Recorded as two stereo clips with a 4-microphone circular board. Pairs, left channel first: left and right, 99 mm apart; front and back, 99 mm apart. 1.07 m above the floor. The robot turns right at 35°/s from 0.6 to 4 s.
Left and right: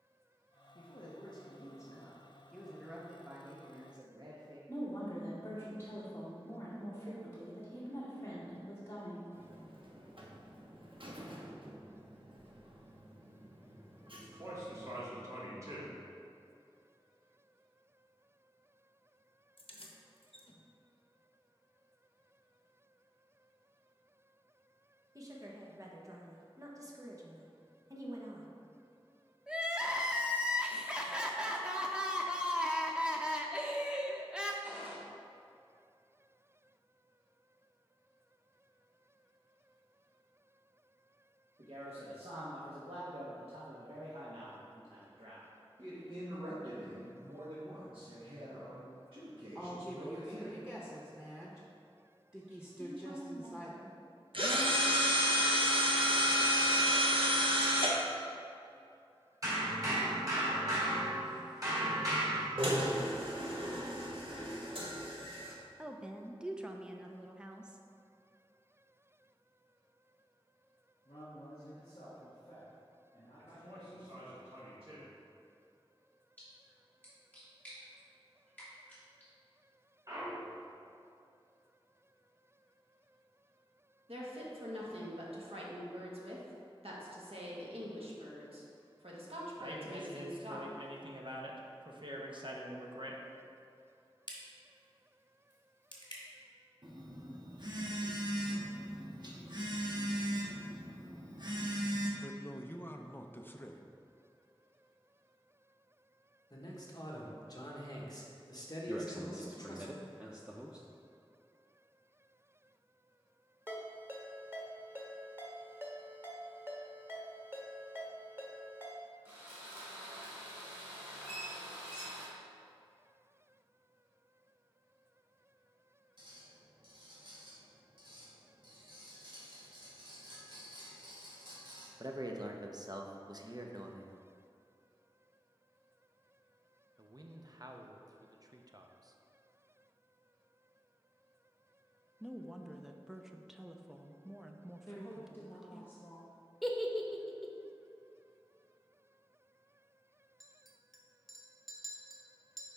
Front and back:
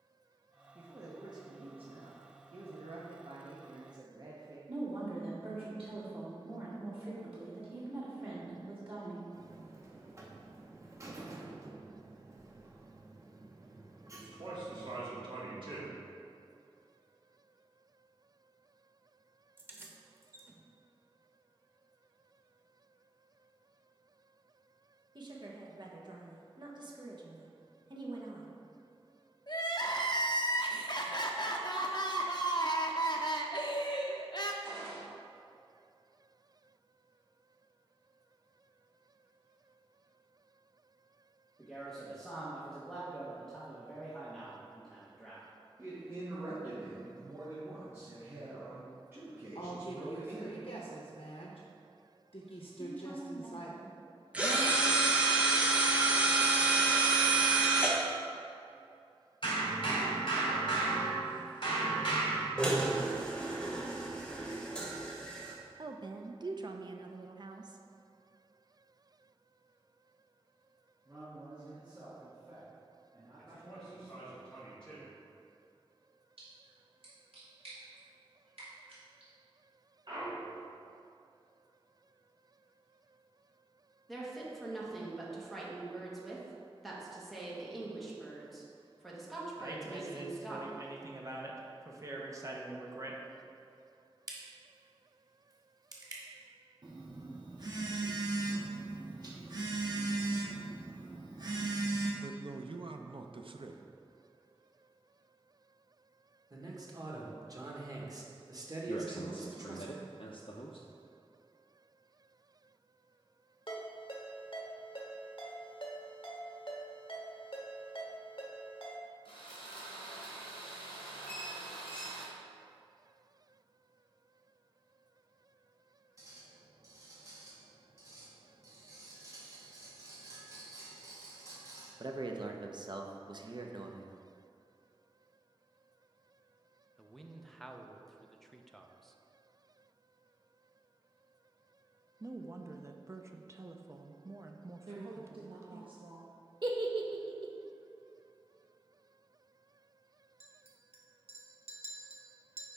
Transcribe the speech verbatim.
Before the door screen was known, he was interrupted by the appearance of red-faced. No wonder that Bertram telephoned more and more frequently that he had met a friend and was dying. It's twice the size of Tiny Tim. He shook her head rather dryly, not discouragingly, and he went on. The garrison of Assam offers a blackbird on the top of a very high mountain from time to drought. It interrupted him more than once and had on two occasions. All people can hear guesses, Madge. Dickie stood just inside them. Oh, Ben, do draw me another little house. Ron was in itself a fact, and I twice the size of Tiny Tim. They're fit for nothing but to frighten birds with. That's to say, the English birds. For the Scotch birds, I didn't do anything about it for fear of exciting regret. The next autumn, John Hanks, the steadiest and most trustful. That's the host. Whatever he had learned of himself was here of no avail. The wind howled through the treetops. No wonder that Bertram telephoned more and more frequently that he was long.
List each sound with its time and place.
0.8 s a man speaking: 115° left, 0.9 m; by 4.6 s 135° right, 0.9 m
4.7 s a woman speaking: 155° left, 2.5 m
9.3 s a buzzer: 120° right, 1.0 m
14.1 s a man speaking: 145° right, 2.5 m
19.6 s keys jangling: 110° left, 0.9 m
25.1 s a woman speaking: 145° right, 1.2 m
29.5 s crying: 15° right, 0.7 m
34.6 s a gunshot: 160° right, 1.5 m
41.6 s a man speaking: 85° right, 1.2 m
45.8 s a man speaking: 115° right, 1.8 m
49.5 s a woman speaking: 10° right, 0.9 m
52.8 s a woman speaking: 70° right, 1.2 m
54.3 s a drill: 105° right, 1.0 m
59.4 s hammering: 35° right, 3 m
62.6 s a drill: 80° right, 1.5 m
65.8 s a woman speaking: 170° right, 0.5 m
71.0 s a man speaking: 125° left, 2 m
73.4 s a man speaking: 80° right, 2 m
76.4 s a splash: 165° left, 2.5 m
80.1 s a clunk: 145° right, 2.5 m
84.1 s a woman speaking: 90° right, 1.6 m
89.6 s a man speaking: 125° right, 1.0 m
94.3 s a crack: 130° left, 1.5 m
96.8 s a phone buzzing: 130° right, 1.0 m
102.2 s a man speaking: 160° left, 0.5 m
106.5 s a man speaking: 135° left, 1.3 m
108.9 s a man speaking: 10° right, 0.5 m
113.7 s a ringtone: 25° right, 1.3 m
119.2 s sawing: 25° right, 2.5 m
121.3 s a squeak: 160° left, 2.5 m
126.2 s a clink: 125° right, 2.5 m
132.0 s a man speaking: 140° right, 0.7 m
137.0 s a man speaking: 85° right, 0.6 m
142.2 s a woman speaking: 175° right, 0.5 m
144.9 s a woman speaking: 155° left, 0.7 m
146.6 s a giggle: straight behind, 0.9 m
150.4 s a clink: straight behind, 1.1 m